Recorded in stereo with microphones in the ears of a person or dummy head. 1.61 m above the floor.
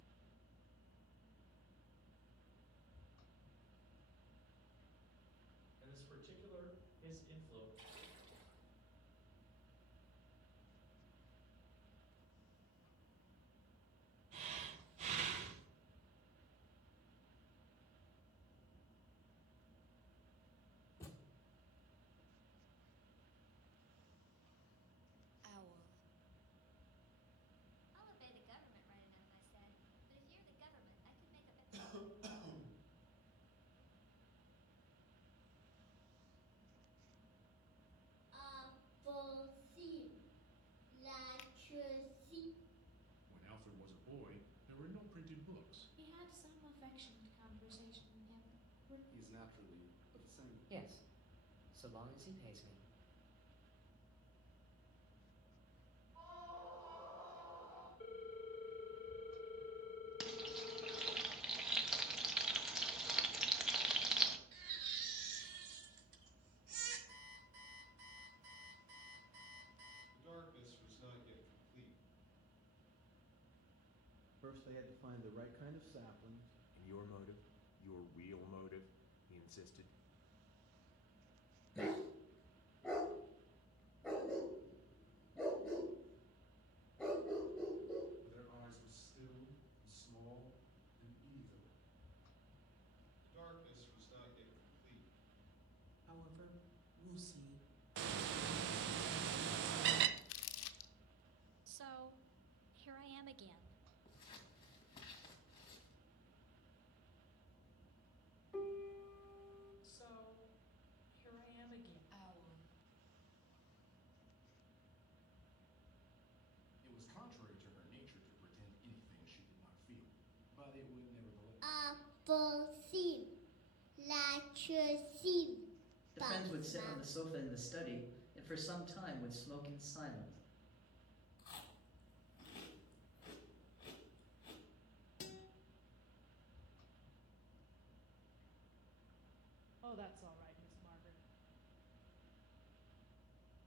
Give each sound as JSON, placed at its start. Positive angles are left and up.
{"t": 5.8, "sound": "a man speaking", "side_deg": -20, "distance_m": 5.5}
{"t": 7.8, "sound": "a splash", "side_deg": -35, "distance_m": 4.0}
{"t": 14.3, "sound": "breathing", "side_deg": -35, "distance_m": 1.1}
{"t": 21.0, "sound": "a thud", "side_deg": 20, "distance_m": 1.4}
{"t": 25.4, "sound": "a woman speaking", "side_deg": -55, "distance_m": 0.6}
{"t": 27.9, "sound": "a woman speaking", "side_deg": -80, "distance_m": 1.8}
{"t": 31.7, "sound": "a cough", "side_deg": -85, "distance_m": 3.0}
{"t": 38.3, "sound": "singing", "side_deg": -40, "distance_m": 6.5}
{"t": 41.4, "sound": "a finger snap", "side_deg": 35, "distance_m": 0.6}
{"t": 43.3, "sound": "a man speaking", "side_deg": -75, "distance_m": 1.2}
{"t": 46.0, "sound": "a woman speaking", "side_deg": -25, "distance_m": 2.5}
{"t": 49.1, "sound": "a man speaking", "side_deg": -25, "distance_m": 2.0}
{"t": 50.7, "sound": "a man speaking", "side_deg": -20, "distance_m": 1.3}
{"t": 56.1, "sound": "a scream", "side_deg": -25, "distance_m": 6.5}
{"t": 58.0, "sound": "a ringtone", "side_deg": 25, "distance_m": 0.6}
{"t": 60.2, "sound": "frying", "side_deg": -5, "distance_m": 1.0}
{"t": 64.5, "sound": "a baby crying", "side_deg": -55, "distance_m": 2.5}
{"t": 67.1, "sound": "an alarm clock", "side_deg": -55, "distance_m": 3.0}
{"t": 70.1, "sound": "a man speaking", "side_deg": -40, "distance_m": 4.0}
{"t": 74.4, "sound": "a man speaking", "side_deg": -40, "distance_m": 0.9}
{"t": 76.7, "sound": "a man speaking", "side_deg": 75, "distance_m": 0.6}
{"t": 81.8, "sound": "a dog barking", "side_deg": 0, "distance_m": 3.5}
{"t": 88.2, "sound": "a man speaking", "side_deg": -35, "distance_m": 6.0}
{"t": 93.2, "sound": "a man speaking", "side_deg": -45, "distance_m": 7.5}
{"t": 96.1, "sound": "a woman speaking", "side_deg": -70, "distance_m": 2.5}
{"t": 98.0, "sound": "a bird", "side_deg": -55, "distance_m": 0.8}
{"t": 100.2, "sound": "crumpling", "side_deg": 70, "distance_m": 0.6}
{"t": 101.7, "sound": "a woman speaking", "side_deg": -70, "distance_m": 0.6}
{"t": 104.0, "sound": "scissors", "side_deg": 30, "distance_m": 2.0}
{"t": 108.5, "sound": "a piano", "side_deg": 0, "distance_m": 1.7}
{"t": 109.8, "sound": "a woman speaking", "side_deg": 20, "distance_m": 2.0}
{"t": 112.1, "sound": "a woman speaking", "side_deg": -5, "distance_m": 3.0}
{"t": 116.8, "sound": "a man speaking", "side_deg": -5, "distance_m": 3.0}
{"t": 121.6, "sound": "singing", "side_deg": -45, "distance_m": 0.9}
{"t": 126.2, "sound": "a man speaking", "side_deg": 0, "distance_m": 3.0}
{"t": 131.4, "sound": "chewing", "side_deg": 20, "distance_m": 1.6}
{"t": 135.2, "sound": "a guitar", "side_deg": 40, "distance_m": 1.0}
{"t": 139.8, "sound": "a woman speaking", "side_deg": -40, "distance_m": 0.6}